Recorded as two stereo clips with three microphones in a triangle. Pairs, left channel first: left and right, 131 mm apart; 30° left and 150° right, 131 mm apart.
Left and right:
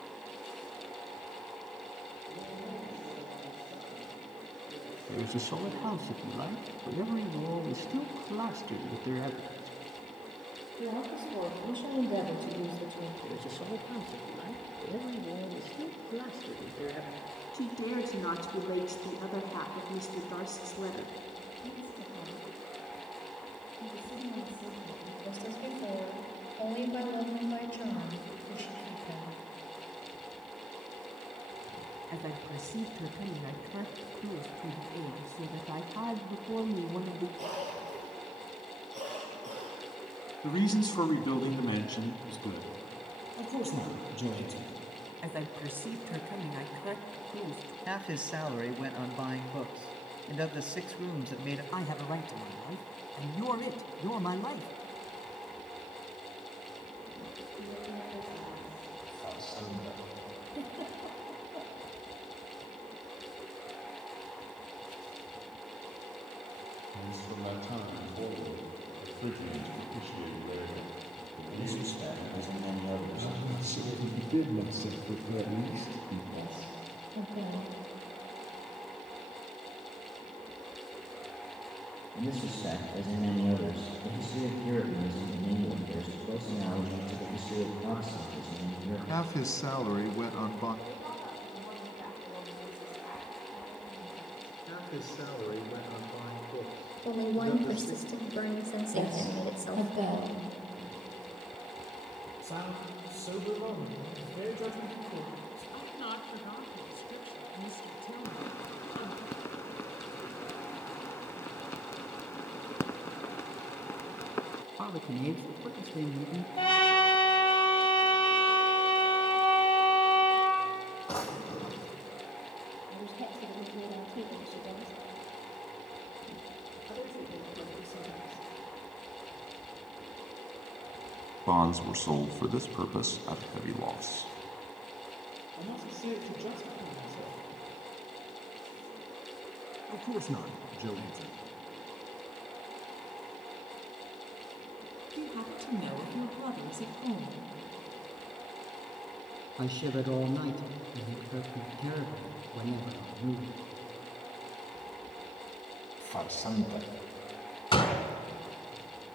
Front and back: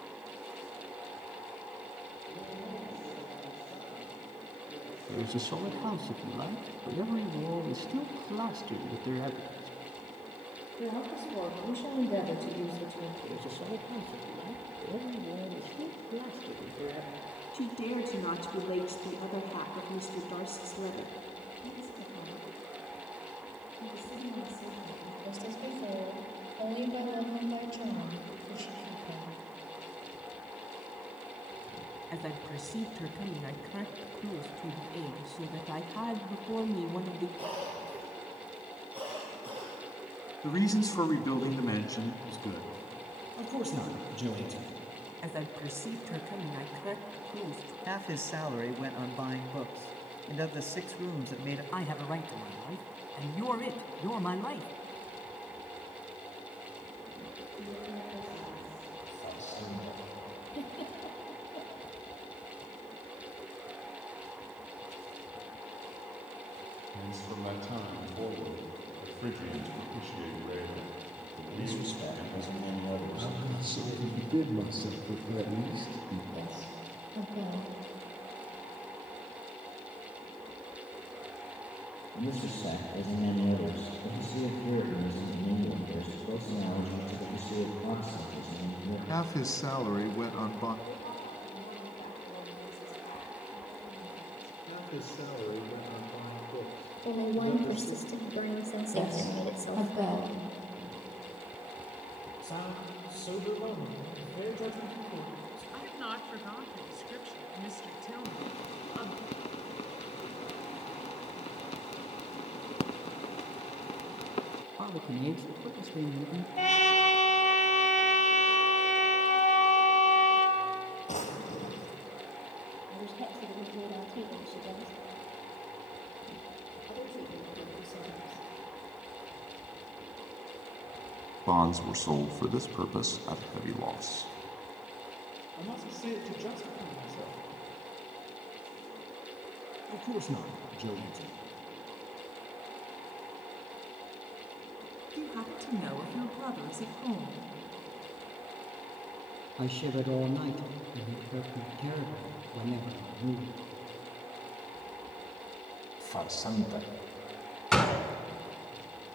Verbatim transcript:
There's a solar house if you like, but every wall is still plastered with their evidence. The office work, we shall endeavor to use the tool. There's a solar house if you like, but every wall is still plastered with their evidence. She dared not relate the other half of Mister Darcy's letter. He was sitting on the sofa, just as before, only by love and by charm did she keep him. As I perceived her coming, I crept close to the edge so that I had before me one of the... The reasons for rebuilding the mansion is good. Of course not, Joanne. As I perceived her coming, I crept close. Half his salary went on buying books, and of the six rooms that made up... I have a right to my life, and you're it. You're my life. Hence, from that time forward, the Phrygians propitiated their in this respect, as in many others. So if you did look sick for at least, yes. Okay. In this respect, as in many others, the history of Puritanism in England bears a close analogy to the history of Protestantism in Europe. Half his salary went on bond. Half his salary went on buying books. Only one persistent burning sensation made itself felt. Silent, sober moment, very judgmental people. I have not forgotten the description of Mister Tillman. Father Canadians, the quickest way moving. There's pets that would do it on T V, she does. Others even do it themselves. Bonds were sold for this purpose at a heavy loss. I must see it to justify myself. Of course not, Joanne. You happen to know if your brother is at home. I shivered all night, and it hurt me terribly whenever I moved. Farsante.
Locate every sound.
2.3 s a man speaking: 55° right, 7.5 m
5.1 s a man speaking: 130° right, 1.5 m
10.8 s a woman speaking: 40° right, 5 m
13.2 s a man speaking: straight behind, 3 m
17.5 s a woman speaking: 40° left, 2 m
21.6 s a woman speaking: 10° right, 6.5 m
25.2 s a woman speaking: 165° left, 4 m
32.1 s a woman speaking: 60° right, 1.1 m
37.4 s a cough: 110° right, 5 m
40.4 s a man speaking: 70° left, 1.7 m
43.4 s a man speaking: 125° right, 6 m
45.2 s a woman speaking: 130° right, 1.5 m
47.9 s a man speaking: 150° right, 1.0 m
51.7 s a man speaking: 85° left, 1.1 m
57.5 s a woman speaking: 45° right, 7 m
59.1 s a man speaking: 5° left, 6 m
60.5 s a giggle: 20° right, 3.5 m
66.9 s a man speaking: 125° right, 5.5 m
71.5 s a man speaking: 25° right, 6 m
73.2 s a man speaking: 105° right, 4 m
76.3 s a woman speaking: 95° right, 6 m
82.2 s a man speaking: 5° right, 4.5 m
89.1 s a man speaking: 60° left, 1.2 m
90.8 s a woman speaking: 10° right, 9 m
94.7 s a man speaking: 40° left, 2.5 m
97.0 s a woman speaking: 45° left, 2 m
98.9 s a woman speaking: 80° right, 5 m
102.4 s a man speaking: 25° right, 5 m
105.7 s a woman speaking: 125° left, 1.9 m
108.2 s a pop: 25° left, 0.8 m
114.8 s a man speaking: 160° right, 2 m
116.6 s a trumpet: 40° left, 2.5 m
121.1 s a drawer: 10° left, 3 m
122.9 s a woman speaking: 115° right, 5.5 m
126.9 s a woman speaking: 20° right, 6 m
131.5 s a man speaking: 130° right, 1.1 m
135.6 s a man speaking: 60° right, 5 m
139.9 s a man speaking: 155° right, 1.6 m
145.1 s a woman speaking: 85° right, 2.5 m
149.6 s a man speaking: 135° right, 2.5 m
156.0 s a man speaking: 30° left, 1.6 m
157.7 s a gunshot: 115° left, 2 m